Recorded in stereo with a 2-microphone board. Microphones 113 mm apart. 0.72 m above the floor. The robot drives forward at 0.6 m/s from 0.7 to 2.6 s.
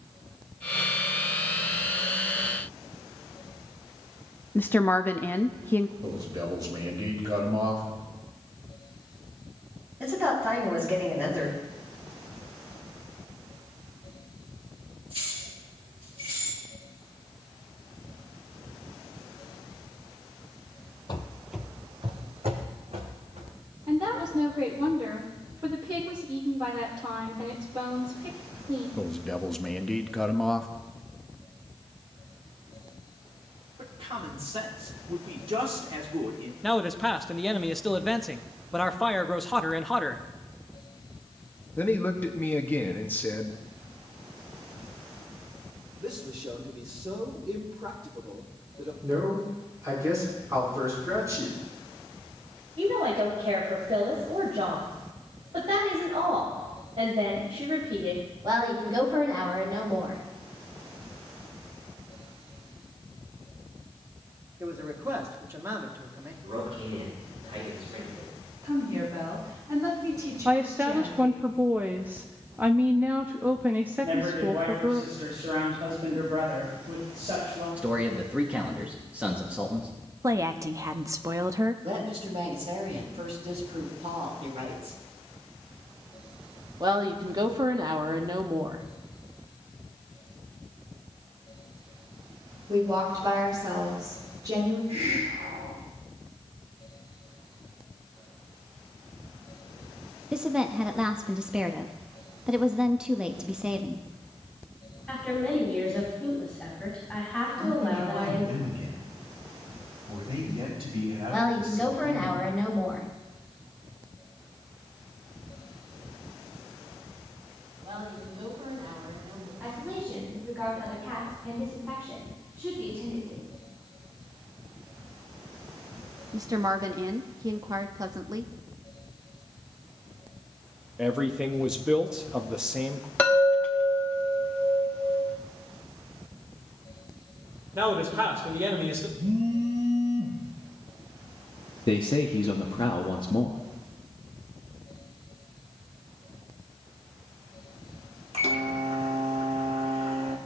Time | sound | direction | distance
4.5 | a woman speaking | 20° left (ahead or behind) | 0.5 m
6.0 | a man speaking | 40° right (ahead or behind) | 3 m
10.0 | a woman speaking | 20° right (ahead or behind) | 4.5 m
15.1 | keys jangling | 65° right (ahead or behind) | 6 m
21.1 | running footsteps | 45° left (ahead or behind) | 0.9 m
23.9 | a woman speaking | 40° right (ahead or behind) | 1.9 m
29.0 | a man speaking | 5° left (ahead or behind) | 0.7 m
33.8 | a man speaking | 60° right (ahead or behind) | 1.8 m
36.6 | a man speaking | centre (ahead or behind) | 0.5 m
41.8 | a man speaking | 15° left (ahead or behind) | 1.0 m
46.0 | a man speaking | 35° right (ahead or behind) | 1.9 m
49.0 | a man speaking | 30° right (ahead or behind) | 6 m
52.8 | a woman speaking | 65° right (ahead or behind) | 3 m
58.4 | a woman speaking | 40° right (ahead or behind) | 4 m
64.6 | a man speaking | 25° right (ahead or behind) | 1.6 m
66.4 | a man speaking | 65° right (ahead or behind) | 5 m
68.6 | a woman speaking | 30° right (ahead or behind) | 5.5 m
70.5 | a woman speaking | 15° right (ahead or behind) | 0.5 m
74.0 | a man speaking | 55° right (ahead or behind) | 3.5 m
77.8 | a man speaking | 15° right (ahead or behind) | 1.2 m
80.2 | a woman speaking | 30° right (ahead or behind) | 0.6 m
81.8 | a woman speaking | 70° right (ahead or behind) | 3.5 m
86.8 | a woman speaking | 40° right (ahead or behind) | 1.0 m
92.7 | a woman speaking | 40° right (ahead or behind) | 6.5 m
94.9 | a hiss | 90° right | 3 m
100.3 | a woman speaking | 10° right (ahead or behind) | 0.7 m
105.1 | a woman speaking | centre (ahead or behind) | 5 m
107.6 | a man speaking | 55° right (ahead or behind) | 4.5 m
111.3 | a woman speaking | centre (ahead or behind) | 4 m
117.8 | a woman speaking | 50° right (ahead or behind) | 4.5 m
119.6 | a woman speaking | 20° right (ahead or behind) | 6 m
126.3 | a woman speaking | 35° right (ahead or behind) | 0.7 m
131.0 | a man speaking | 5° right (ahead or behind) | 0.7 m
133.2 | a chime | 15° left (ahead or behind) | 1.1 m
137.8 | a man speaking | 25° right (ahead or behind) | 2.5 m
139.2 | a phone buzzing | 80° right | 5.5 m
141.9 | a man speaking | 45° left (ahead or behind) | 0.8 m
148.3 | a microwave | 65° right (ahead or behind) | 1.2 m